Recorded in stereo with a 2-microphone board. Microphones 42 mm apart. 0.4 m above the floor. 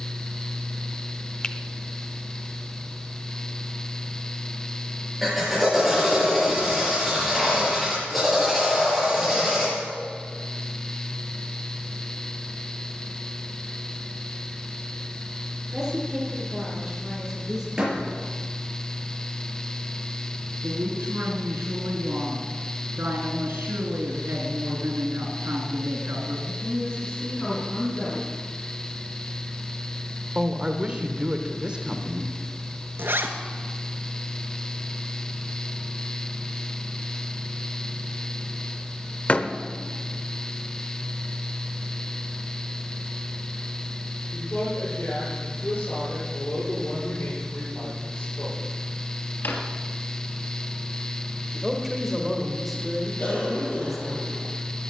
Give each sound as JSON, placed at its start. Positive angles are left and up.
{"t": 1.4, "sound": "a finger snap", "side_deg": 20, "distance_m": 0.6}
{"t": 5.2, "sound": "a drill", "side_deg": 0, "distance_m": 6.5}
{"t": 15.7, "sound": "a woman speaking", "side_deg": -5, "distance_m": 6.0}
{"t": 17.8, "sound": "a door slam", "side_deg": -15, "distance_m": 5.5}
{"t": 20.6, "sound": "a woman speaking", "side_deg": -75, "distance_m": 4.5}
{"t": 26.5, "sound": "a woman speaking", "side_deg": 25, "distance_m": 5.0}
{"t": 30.4, "sound": "a man speaking", "side_deg": -25, "distance_m": 1.5}
{"t": 33.0, "sound": "a zipper", "side_deg": -75, "distance_m": 1.6}
{"t": 39.3, "sound": "a door slam", "side_deg": 35, "distance_m": 0.9}
{"t": 44.3, "sound": "a woman speaking", "side_deg": 80, "distance_m": 7.5}
{"t": 49.4, "sound": "a drawer", "side_deg": 65, "distance_m": 2.5}
{"t": 51.5, "sound": "a woman speaking", "side_deg": 0, "distance_m": 1.8}
{"t": 53.2, "sound": "a cough", "side_deg": 55, "distance_m": 6.5}